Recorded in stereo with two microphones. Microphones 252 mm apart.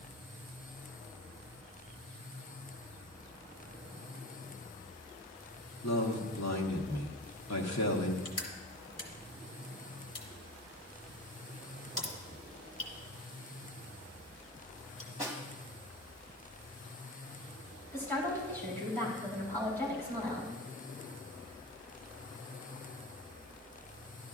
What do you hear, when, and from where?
5.8 s a man speaking: 80° left, 1.3 m
8.2 s crushing: 65° left (ahead or behind), 1.6 m
15.2 s a snare drum: 10° right (ahead or behind), 1.6 m
17.9 s a woman speaking: 10° left (ahead or behind), 4.5 m